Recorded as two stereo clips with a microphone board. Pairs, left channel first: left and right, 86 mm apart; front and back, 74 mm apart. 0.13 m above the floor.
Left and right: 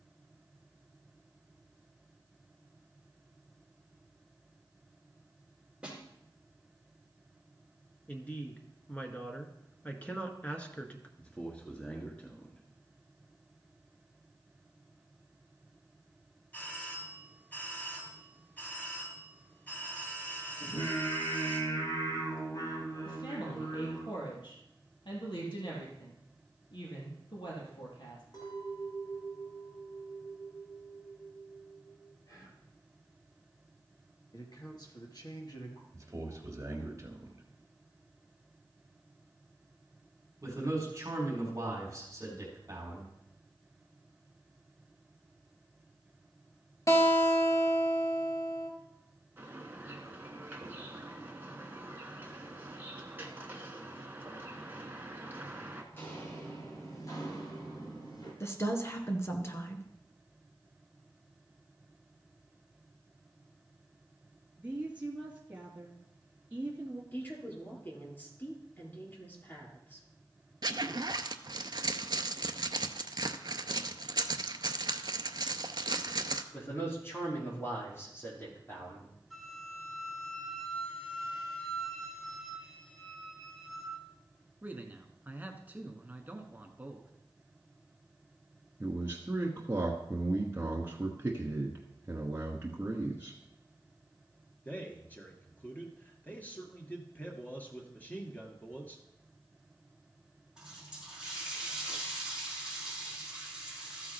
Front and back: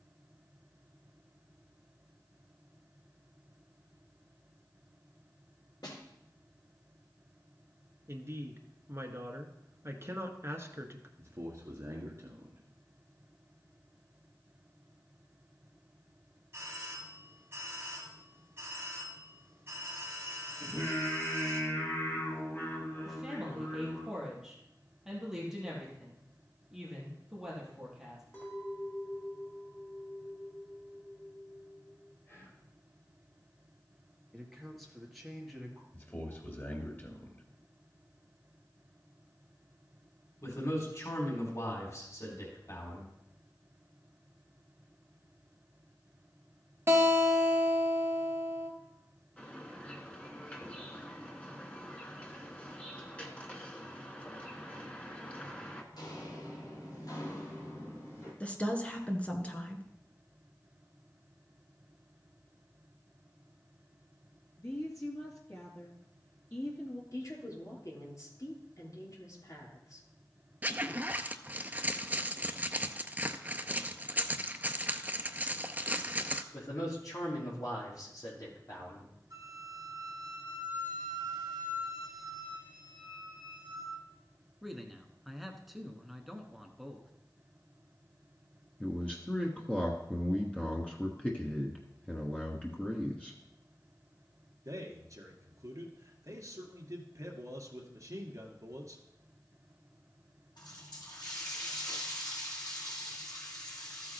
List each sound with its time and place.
5.8 s a snare drum: 15° right, 4 m
8.1 s a woman speaking: 155° left, 1.3 m
11.2 s a man speaking: 160° left, 1.5 m
16.5 s a doorbell: 150° left, 2.5 m
20.6 s singing: 55° left, 2.5 m
23.1 s a man speaking: 95° left, 3 m
28.3 s a clink: 55° left, 3.5 m
32.2 s whispering: 50° left, 5 m
34.3 s a man speaking: 90° left, 2.5 m
35.9 s a man speaking: 50° right, 2.5 m
40.4 s a man speaking: 40° right, 4 m
46.9 s a guitar: 130° left, 1.9 m
49.4 s a bird: 55° right, 1.4 m
55.9 s footsteps: 25° left, 5 m; by 58.3 s 50° left, 6.5 m
58.4 s a woman speaking: 60° left, 1.3 m
64.6 s a woman speaking: 20° right, 2.5 m
67.1 s a woman speaking: 25° left, 3 m
70.6 s a zipper: 115° right, 0.6 m
76.5 s a man speaking: 30° left, 5 m
79.3 s a flute: 175° left, 2.5 m
84.6 s a man speaking: 90° right, 1.1 m
88.8 s a man speaking: 60° right, 1.2 m
94.7 s a man speaking: 155° left, 1.9 m
100.6 s a running tap: 10° right, 4 m